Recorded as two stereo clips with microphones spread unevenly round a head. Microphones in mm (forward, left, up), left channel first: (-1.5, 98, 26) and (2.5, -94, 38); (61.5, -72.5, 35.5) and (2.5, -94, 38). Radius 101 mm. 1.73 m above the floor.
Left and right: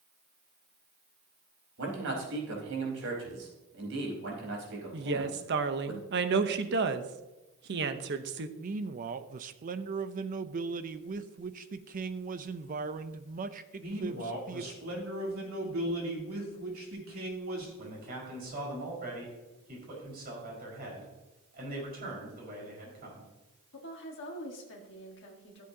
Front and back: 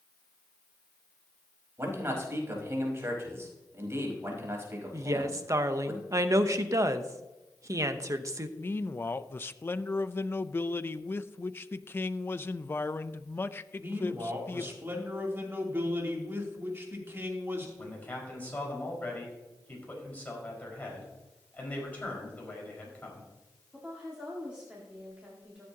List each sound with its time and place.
1.8 s a man speaking: 110° right, 4.5 m
4.9 s a woman speaking: 125° right, 0.9 m
8.6 s a man speaking: 40° right, 0.6 m
13.8 s a man speaking: 110° right, 3 m
17.8 s a man speaking: 45° right, 5 m
23.7 s a woman speaking: 120° left, 1.7 m